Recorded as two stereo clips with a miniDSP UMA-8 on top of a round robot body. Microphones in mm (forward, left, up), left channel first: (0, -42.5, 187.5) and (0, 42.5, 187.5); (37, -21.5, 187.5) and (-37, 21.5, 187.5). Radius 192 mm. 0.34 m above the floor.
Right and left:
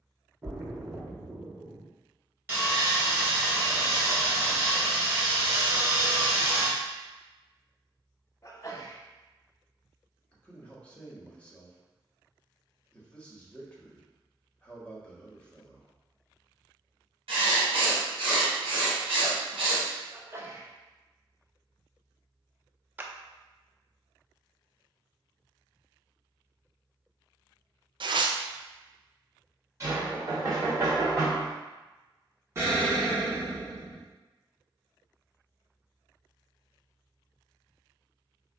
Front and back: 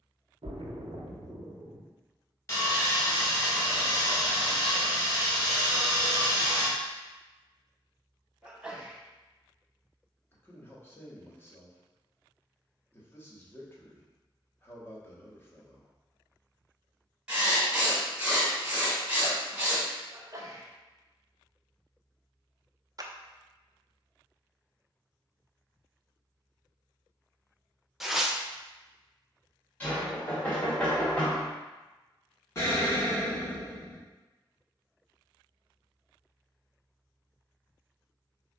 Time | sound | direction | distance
0.4 | a splash | 155° left | 0.8 m
2.5 | sawing | 25° left | 1.6 m
8.4 | a sneeze | 135° right | 1.1 m
10.3 | a man speaking | 30° right | 1.4 m
17.3 | writing | 75° left | 1.9 m
20.1 | a sneeze | 130° left | 1.3 m
23.0 | a clap | 150° left | 0.8 m
28.0 | tearing paper | 65° left | 0.5 m
29.8 | knocking | 40° left | 2 m
32.5 | an explosion | 30° left | 1.0 m